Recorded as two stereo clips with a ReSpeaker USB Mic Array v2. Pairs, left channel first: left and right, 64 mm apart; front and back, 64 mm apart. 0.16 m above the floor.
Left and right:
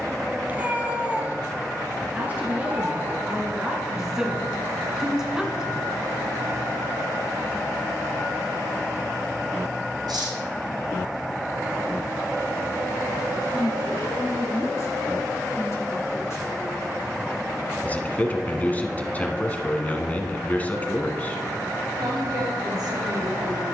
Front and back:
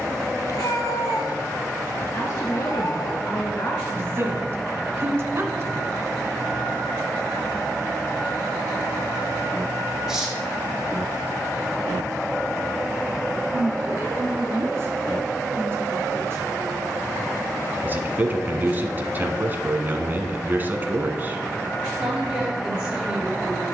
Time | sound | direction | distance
0.5 | a cat meowing | 25° right | 1.3 m
2.1 | a woman speaking | 35° right | 1.8 m
3.9 | a woman speaking | 165° right | 1.6 m
10.1 | cutlery clinking | 100° right | 4 m
13.5 | a woman speaking | 130° left | 3 m
17.8 | a man speaking | 140° left | 1.5 m
22.0 | a woman speaking | 100° right | 5.5 m